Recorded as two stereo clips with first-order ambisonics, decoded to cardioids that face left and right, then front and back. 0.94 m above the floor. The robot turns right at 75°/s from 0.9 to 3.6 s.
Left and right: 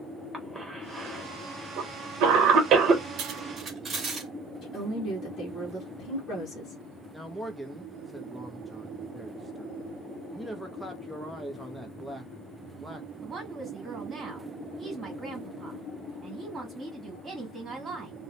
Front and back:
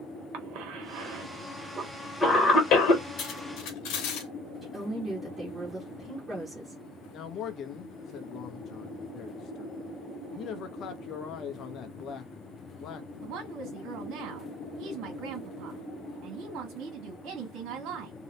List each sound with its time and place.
0.3 s a cough: 175° right, 1.1 m; by 3.0 s 15° right, 1.1 m
3.2 s cutlery clinking: 50° right, 0.9 m; by 4.3 s 20° right, 0.9 m
4.6 s a woman speaking: 120° left, 0.9 m
7.1 s a man speaking: straight ahead, 0.6 m
13.2 s a woman speaking: 155° right, 1.6 m